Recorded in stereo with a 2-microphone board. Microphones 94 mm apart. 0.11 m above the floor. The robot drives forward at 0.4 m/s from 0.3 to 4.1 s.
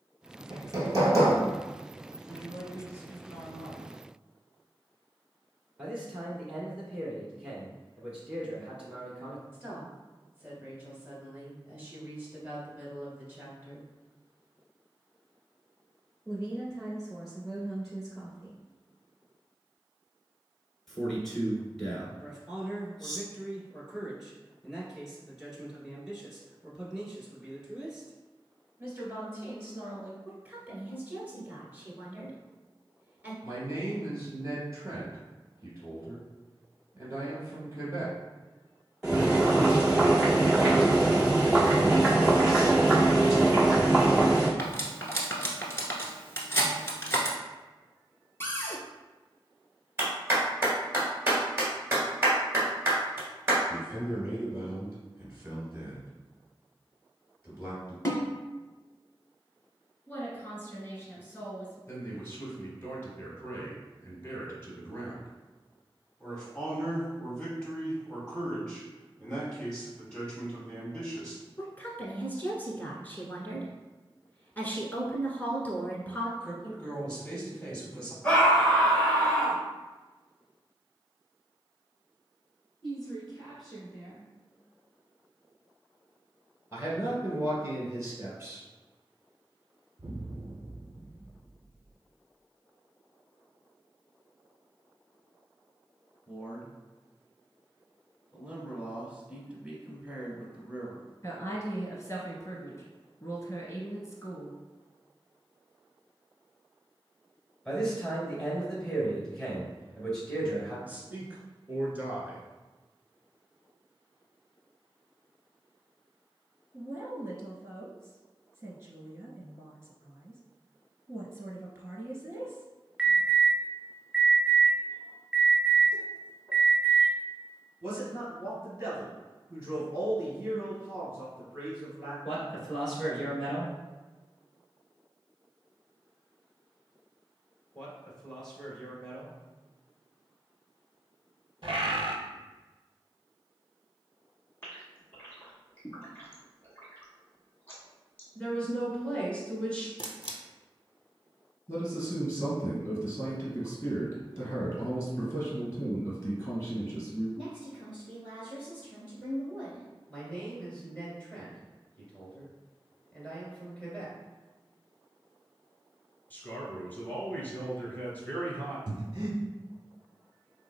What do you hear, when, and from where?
0.5 s hammering: 40° right (ahead or behind), 1.0 m; by 1.4 s 35° right (ahead or behind), 1.2 m
2.3 s a man speaking: 30° left (ahead or behind), 1.3 m
5.8 s a man speaking: 10° right (ahead or behind), 1.6 m
9.5 s a woman speaking: 20° right (ahead or behind), 1.8 m
16.2 s a woman speaking: 5° right (ahead or behind), 1.7 m
20.9 s a man speaking: centre (ahead or behind), 1.5 m
22.2 s a man speaking: 5° right (ahead or behind), 1.5 m
28.8 s a woman speaking: 30° right (ahead or behind), 1.5 m
30.2 s a woman speaking: 20° right (ahead or behind), 1.2 m
33.4 s a man speaking: 30° right (ahead or behind), 1.7 m
39.0 s boiling: 5° right (ahead or behind), 1.6 m
44.6 s cutlery clinking: 30° left (ahead or behind), 1.0 m
48.4 s a cupboard door: 25° left (ahead or behind), 0.6 m
50.0 s a clap: 25° right (ahead or behind), 1.5 m
53.7 s a man speaking: 20° right (ahead or behind), 1.8 m
58.0 s a snare drum: 35° left (ahead or behind), 0.8 m
60.1 s a woman speaking: 20° left (ahead or behind), 1.8 m
61.9 s a man speaking: 20° left (ahead or behind), 1.5 m
66.2 s a man speaking: 10° left (ahead or behind), 1.9 m
71.6 s a woman speaking: 20° left (ahead or behind), 1.1 m
76.4 s a woman speaking: 10° left (ahead or behind), 1.9 m
78.2 s a scream: 10° left (ahead or behind), 1.6 m
82.8 s a woman speaking: 5° left (ahead or behind), 1.5 m
86.7 s a man speaking: 35° right (ahead or behind), 1.5 m
90.0 s an explosion: 60° right (ahead or behind), 0.7 m
96.3 s a man speaking: 15° right (ahead or behind), 1.1 m
101.2 s a woman speaking: 35° left (ahead or behind), 1.2 m
107.7 s a man speaking: 5° left (ahead or behind), 1.9 m
110.9 s a man speaking: 20° right (ahead or behind), 1.2 m
116.7 s a woman speaking: 30° right (ahead or behind), 1.4 m
123.0 s an alarm: 15° right (ahead or behind), 0.9 m
127.8 s a man speaking: 25° right (ahead or behind), 1.9 m
132.2 s a man speaking: centre (ahead or behind), 1.7 m
137.8 s a man speaking: 5° left (ahead or behind), 1.6 m
141.6 s a bird: 70° right (ahead or behind), 0.8 m
144.6 s a gasp: 20° left (ahead or behind), 1.8 m
148.3 s a woman speaking: 10° left (ahead or behind), 1.2 m
150.0 s a camera shutter: 65° left (ahead or behind), 0.6 m
151.7 s a man speaking: 25° left (ahead or behind), 1.5 m
157.4 s a woman speaking: 15° right (ahead or behind), 1.5 m
160.1 s a man speaking: 10° left (ahead or behind), 1.6 m
166.3 s a man speaking: 20° left (ahead or behind), 1.1 m
168.9 s breathing: 50° right (ahead or behind), 0.7 m